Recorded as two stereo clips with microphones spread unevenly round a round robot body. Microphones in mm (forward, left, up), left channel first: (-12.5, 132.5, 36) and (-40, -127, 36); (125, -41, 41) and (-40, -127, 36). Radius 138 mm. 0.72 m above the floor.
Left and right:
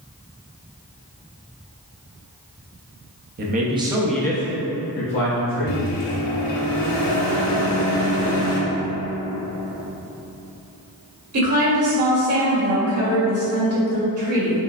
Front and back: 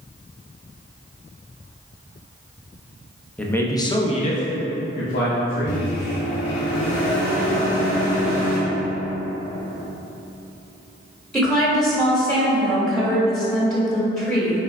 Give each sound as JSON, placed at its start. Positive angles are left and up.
{"t": 3.4, "sound": "a man speaking", "azimuth_deg": -55, "distance_m": 0.8}
{"t": 5.7, "sound": "a microwave", "azimuth_deg": 65, "distance_m": 1.8}
{"t": 11.3, "sound": "a woman speaking", "azimuth_deg": -60, "distance_m": 1.8}